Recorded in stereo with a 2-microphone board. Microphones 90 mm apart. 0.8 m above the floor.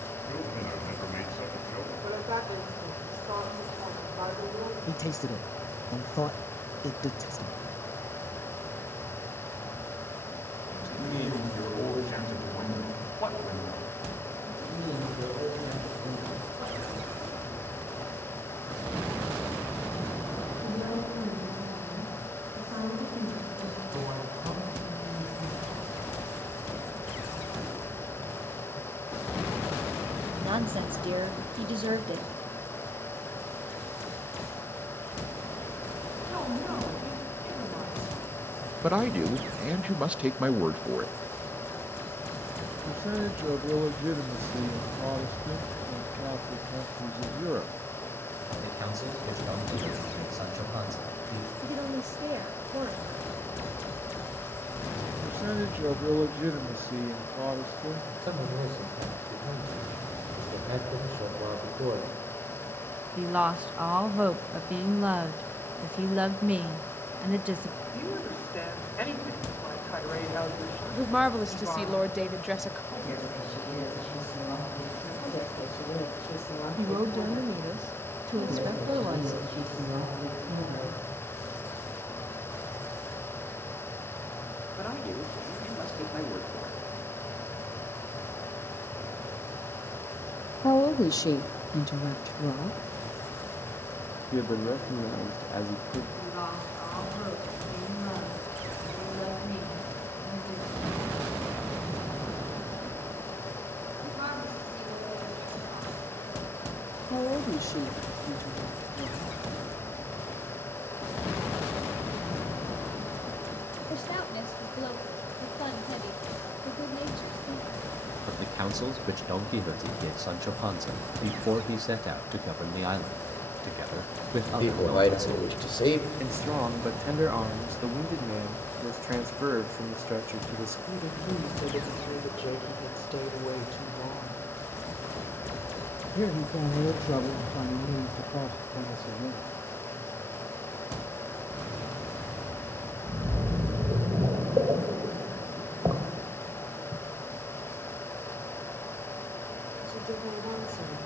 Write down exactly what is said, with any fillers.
He tasted it and thought it detestable. Me and your old captain window. What window? Me and your old captain window. Nonsense, dear. He deserved it. But I do, and you must take my word for it. Percentage of illegitimacy in Protestant and Catholic countries of Europe. The council is going to execute Sancho Panza. He could only stare, horrified. Percentage of illegitimacy in Protestant. He lost all hope of being loved as he loved me, and the discipline. Do you understand anything of my tirade, Alexandra? It was marvelous to see Lord David dress a... I dare say she is. She's so awfully clever. I dare say she is. She's so awfully He rode down the Needles to inspect where was. She's so awfully clever. But I do, and you must take my word for it. How old is she? Interrupted Roth. He had been recognized as he could. He lost all hope of being loved. He loved me, and it did. How old is she? Interrupted Roth. Her stoutness was bloated, her fun heavy, her good nature sweet. Of the counsels which Don Quixote gave Sancho Panza before he set out to govern the island, together with other people I don't wish to save. In strong but tender arms, the wounded man was transferred from the stretcher to the seat. He said at the time that Jakey had stayed away too long. Here he found little trouble in finding means to cross the Tennessee River. She did not answer.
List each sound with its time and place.
0.3 s a man speaking: 40° left (ahead or behind), 6 m
2.0 s a woman speaking: 60° right (ahead or behind), 3 m
4.9 s a man speaking: 40° left (ahead or behind), 0.5 m
10.7 s a man speaking: 50° left (ahead or behind), 5.5 m
14.4 s a man speaking: 45° right (ahead or behind), 9 m
20.6 s a woman speaking: 45° right (ahead or behind), 10 m
23.9 s a man speaking: 55° right (ahead or behind), 7.5 m
30.4 s a woman speaking: 65° right (ahead or behind), 1.1 m
36.3 s a woman speaking: 15° right (ahead or behind), 7 m
38.8 s a man speaking: 15° right (ahead or behind), 0.6 m
42.9 s a man speaking: 25° right (ahead or behind), 0.7 m
48.5 s a man speaking: 40° right (ahead or behind), 4.5 m
51.6 s a woman speaking: 45° right (ahead or behind), 1.5 m
55.2 s a man speaking: 25° right (ahead or behind), 0.9 m
58.2 s a man speaking: 75° right (ahead or behind), 2.5 m
63.2 s a woman speaking: 15° right (ahead or behind), 0.6 m
67.9 s a woman speaking: 20° left (ahead or behind), 4 m
70.9 s a woman speaking: centre (ahead or behind), 0.7 m
72.9 s a woman speaking: 5° left (ahead or behind), 8 m
75.2 s a woman speaking: 65° left (ahead or behind), 2.5 m
76.8 s a woman speaking: 45° right (ahead or behind), 1.2 m
78.4 s a woman speaking: 80° right, 9 m
84.8 s a man speaking: 15° left (ahead or behind), 2.5 m
90.6 s a woman speaking: 45° left (ahead or behind), 0.8 m
94.3 s a man speaking: 45° left (ahead or behind), 1.1 m
96.2 s a woman speaking: 25° left (ahead or behind), 7 m
104.0 s a woman speaking: 80° right, 7 m
107.1 s a woman speaking: 40° left (ahead or behind), 1.2 m
113.9 s a woman speaking: 60° left (ahead or behind), 1.9 m
118.3 s a man speaking: 45° right (ahead or behind), 1.1 m
124.3 s a man speaking: 60° left (ahead or behind), 2.5 m
126.2 s a man speaking: 30° right (ahead or behind), 1.1 m
130.9 s a woman speaking: 80° left, 2.5 m
136.2 s a man speaking: 50° left (ahead or behind), 0.9 m
143.1 s a splash: 50° right (ahead or behind), 3 m
149.9 s a woman speaking: 60° right (ahead or behind), 2.5 m